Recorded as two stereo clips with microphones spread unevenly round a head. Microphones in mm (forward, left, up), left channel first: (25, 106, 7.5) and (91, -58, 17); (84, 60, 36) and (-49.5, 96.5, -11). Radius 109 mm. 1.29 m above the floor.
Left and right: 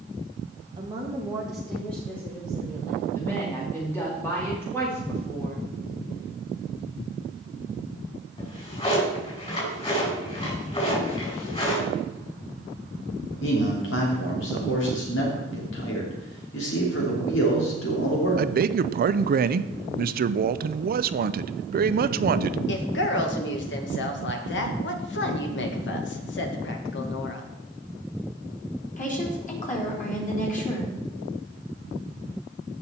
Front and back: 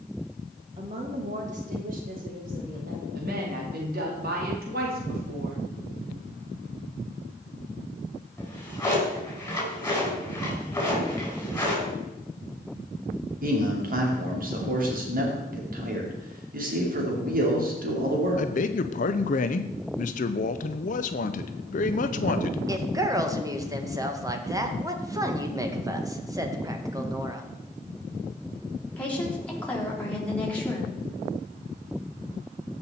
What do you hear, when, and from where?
0.8 s a woman speaking: 140° right, 1.5 m; by 3.0 s 175° right, 3.5 m
3.1 s a woman speaking: 165° right, 2.5 m
8.4 s a drawer: 55° left, 4.5 m
13.4 s a man speaking: 150° left, 3 m
18.4 s a man speaking: 60° right, 0.5 m
22.7 s a woman speaking: 105° left, 1.6 m
29.0 s a woman speaking: 65° left, 3.5 m